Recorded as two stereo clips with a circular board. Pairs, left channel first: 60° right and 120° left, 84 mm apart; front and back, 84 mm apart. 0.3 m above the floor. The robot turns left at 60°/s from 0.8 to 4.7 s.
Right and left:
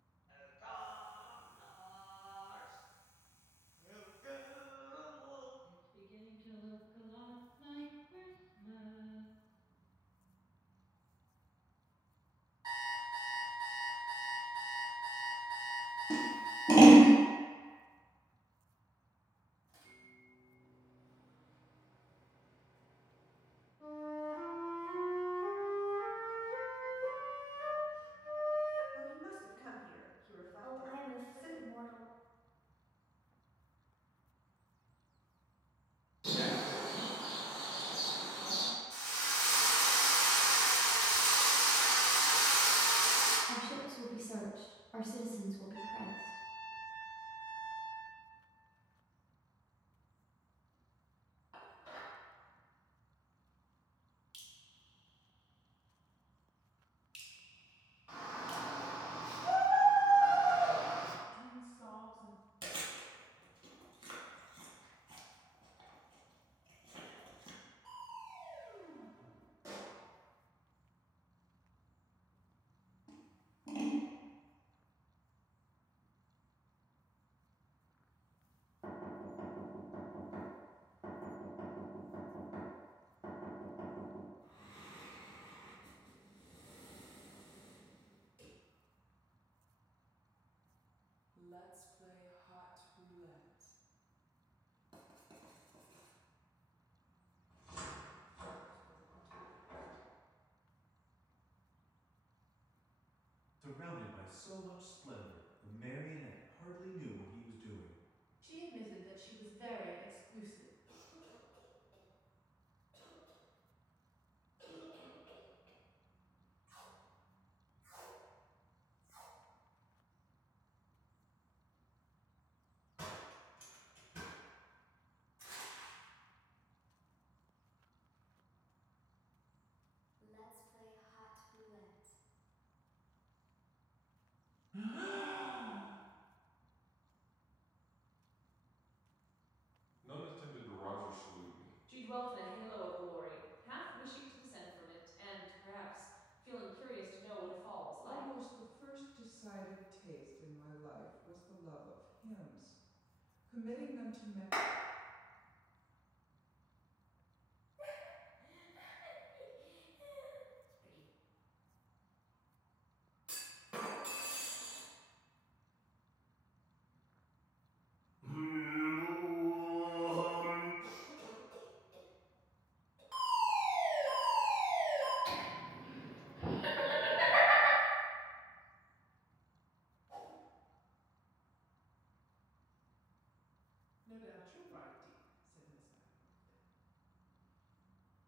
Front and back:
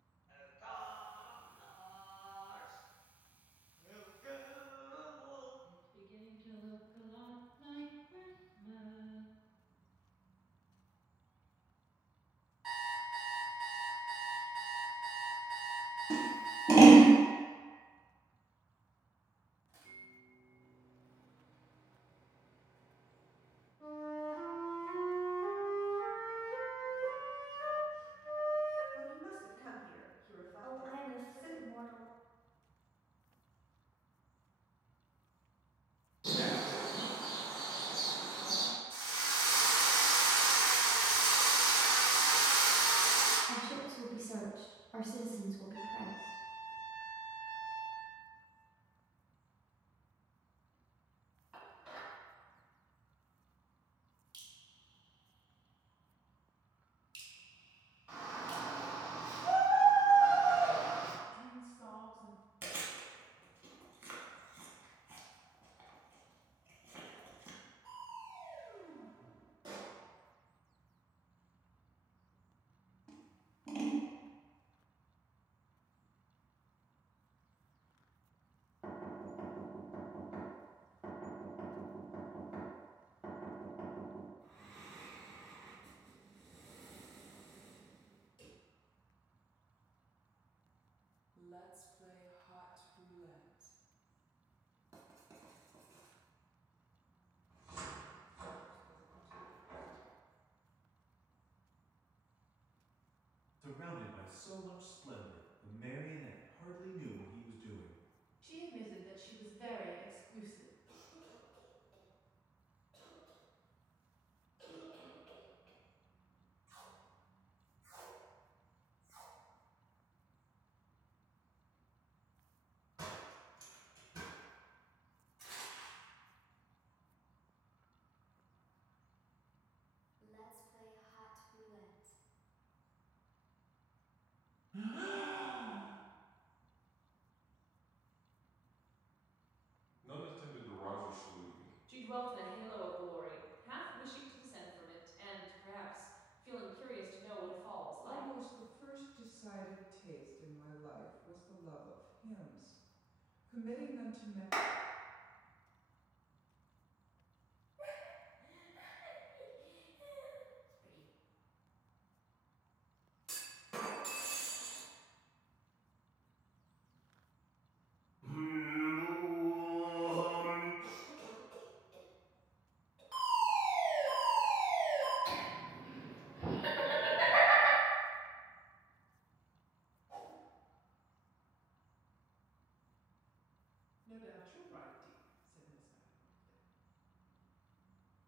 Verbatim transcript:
Oh, I am a sick mortal. Our ships will be searched. Our citizens will be pressed. Let's play hot roulette. Surrounded by so much splendor, the marionette hardly knew what he was doing. She admitted that she was very exclusive. Let's play hot roulette. None attended the Raja salute me. She dwelt in a halo of glory, half wishing to descend from it, and, perhaps, feeling curious to know what a fall was like. Almost the first decided taste in my life was the love of hymns. Committing them to me- No doubt you're right, dear, said Miss Magnolia.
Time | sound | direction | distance
0.3 | singing | 60° right | 1.7 m
5.6 | singing | 45° right | 1.3 m
12.6 | an alarm clock | 95° left | 1.3 m
16.1 | scissors | 35° right | 0.6 m
19.7 | a microwave | 135° left | 0.9 m
23.8 | a flute | 70° left | 1.0 m
28.9 | a woman speaking | 35° left | 1.4 m
30.6 | a woman speaking | 85° left | 1.1 m
36.2 | a bird | 30° left | 1.7 m
38.9 | a drill | 25° left | 1.6 m
43.5 | a woman speaking | 5° left | 1.3 m
45.7 | a trumpet | 145° left | 1.2 m
51.5 | dishes clattering | 100° left | 1.4 m
54.3 | dripping | 160° right | 0.8 m
58.1 | a shout | 140° left | 1.3 m
61.2 | a woman speaking | 35° right | 1.2 m
62.6 | chewing | 120° left | 0.6 m
67.8 | crushing | 35° left | 0.7 m
69.6 | a pop | 170° left | 0.8 m
73.1 | scissors | 80° right | 0.5 m
78.8 | knocking | 110° left | 1.0 m
84.4 | breathing | 85° right | 0.7 m
88.4 | a drawer | 15° left | 1.3 m
91.3 | a woman speaking | 105° left | 1.3 m
94.9 | writing | 135° left | 0.7 m
97.5 | a cupboard door | 160° left | 1.5 m
103.6 | a man speaking | 30° left | 1.7 m
108.4 | a woman speaking | 75° left | 1.3 m
110.9 | a cough | 80° right | 1.6 m
116.7 | tape being pulled | 165° left | 1.3 m
123.0 | a door slam | 175° left | 1.3 m
125.4 | crumpling | 85° left | 1.5 m
130.2 | a woman speaking | 90° left | 1.2 m
134.7 | a gasp | 155° left | 0.5 m
140.0 | a man speaking | 20° right | 1.0 m
141.9 | a woman speaking | 120° right | 1.2 m
148.0 | a woman speaking | 40° left | 1.8 m
154.5 | a clap | 85° left | 0.9 m
157.8 | laughter | 140° right | 1.4 m
163.3 | a clunk | 75° left | 0.5 m
168.2 | singing | 60° left | 1.8 m
170.8 | a cough | 80° left | 1.9 m
173.1 | a fire alarm | 170° left | 1.8 m
175.2 | laughter | 20° left | 1.8 m
180.1 | a whoosh | 55° right | 1.5 m
184.1 | a woman speaking | 110° left | 1.3 m